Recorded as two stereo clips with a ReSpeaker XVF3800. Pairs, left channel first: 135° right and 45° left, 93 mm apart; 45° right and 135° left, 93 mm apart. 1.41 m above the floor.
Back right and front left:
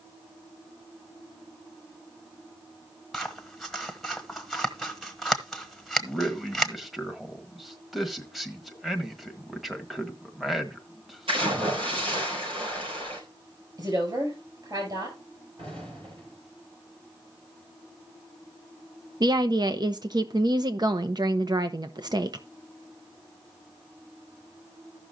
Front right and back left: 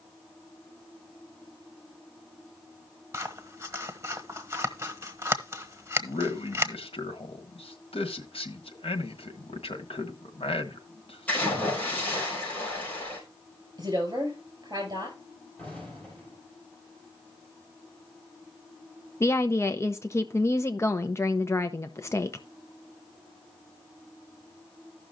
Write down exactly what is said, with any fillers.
Really, Mister Holmes, this exceeds anything which I could have imagined. Is it over? Cried Dot. The idea is to keep the music going during the driving of the stake.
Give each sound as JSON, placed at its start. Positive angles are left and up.
{"t": 3.1, "sound": "scissors", "azimuth_deg": 135, "distance_m": 1.3}
{"t": 6.0, "sound": "a man speaking", "azimuth_deg": -45, "distance_m": 1.5}
{"t": 11.3, "sound": "a splash", "azimuth_deg": 30, "distance_m": 5.0}
{"t": 13.8, "sound": "a woman speaking", "azimuth_deg": 90, "distance_m": 6.0}
{"t": 15.6, "sound": "an explosion", "azimuth_deg": 35, "distance_m": 6.0}
{"t": 19.2, "sound": "a woman speaking", "azimuth_deg": 15, "distance_m": 0.7}